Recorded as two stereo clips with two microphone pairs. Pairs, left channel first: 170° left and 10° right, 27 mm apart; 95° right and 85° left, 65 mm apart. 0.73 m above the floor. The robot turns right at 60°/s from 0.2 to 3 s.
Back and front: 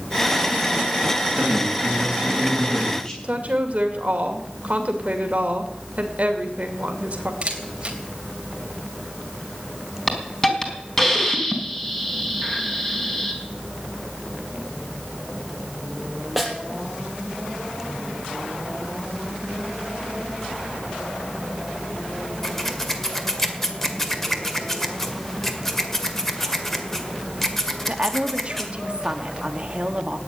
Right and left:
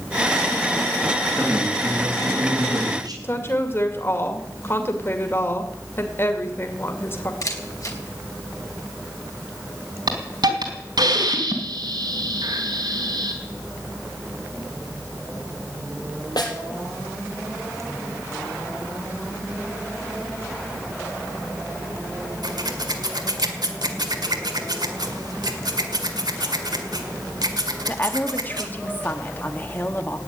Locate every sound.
1.4 s a man speaking: 10° left, 6.5 m; by 3.1 s 105° left, 6.5 m
3.2 s a woman speaking: 40° right, 2.5 m
7.4 s a camera shutter: 60° right, 3 m
10.1 s a hiss: 95° left, 3.5 m
16.4 s a snare drum: 100° right, 3.5 m
22.4 s scissors: 90° left, 1.9 m
27.9 s a woman speaking: 45° right, 1.6 m